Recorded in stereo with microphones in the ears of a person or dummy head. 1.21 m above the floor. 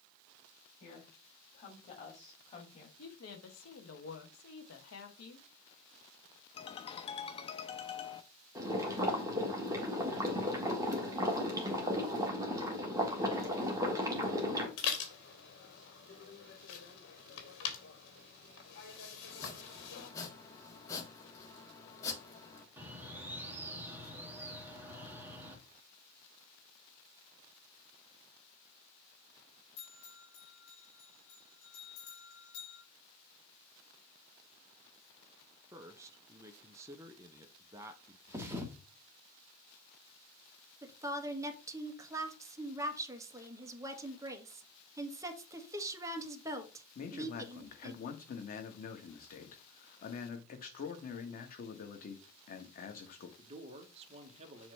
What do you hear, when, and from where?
0.8 s a woman speaking: 40° left (ahead or behind), 3 m; by 2.9 s 35° left (ahead or behind), 2 m
3.0 s a woman speaking: 80° left, 1.6 m
6.6 s a ringtone: 25° left (ahead or behind), 0.5 m
8.6 s boiling: 20° right (ahead or behind), 1.2 m
14.8 s dishes clattering: 70° left (ahead or behind), 2 m
19.3 s chopping: 20° left (ahead or behind), 1.5 m
22.8 s a bird: 15° right (ahead or behind), 1.6 m
29.8 s a bell: 55° left (ahead or behind), 3 m
35.7 s a man speaking: 10° right (ahead or behind), 0.5 m
38.3 s a thud: 20° right (ahead or behind), 1.0 m
40.8 s a woman speaking: 20° right (ahead or behind), 1.5 m
47.0 s a man speaking: 50° left (ahead or behind), 1.2 m
53.4 s a man speaking: 35° right (ahead or behind), 1.3 m